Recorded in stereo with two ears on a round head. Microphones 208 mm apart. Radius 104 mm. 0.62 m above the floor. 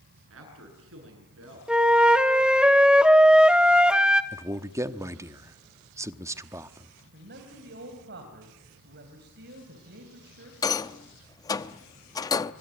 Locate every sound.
0.3 s a man speaking: 65° right (ahead or behind), 9.5 m
1.7 s a flute: 5° right (ahead or behind), 0.8 m
4.3 s a man speaking: 15° right (ahead or behind), 0.9 m
7.1 s a man speaking: 50° right (ahead or behind), 3.5 m
10.6 s a rattle: 15° left (ahead or behind), 0.6 m